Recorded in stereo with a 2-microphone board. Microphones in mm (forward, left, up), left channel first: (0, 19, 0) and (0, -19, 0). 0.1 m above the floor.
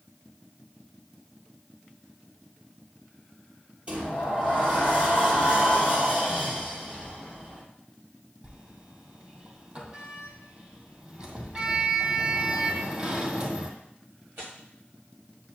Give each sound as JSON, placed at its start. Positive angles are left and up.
{"t": 3.9, "sound": "a sliding door", "side_deg": -35, "distance_m": 3.0}
{"t": 8.4, "sound": "a sliding door", "side_deg": -35, "distance_m": 1.6}
{"t": 14.4, "sound": "tearing paper", "side_deg": -85, "distance_m": 4.0}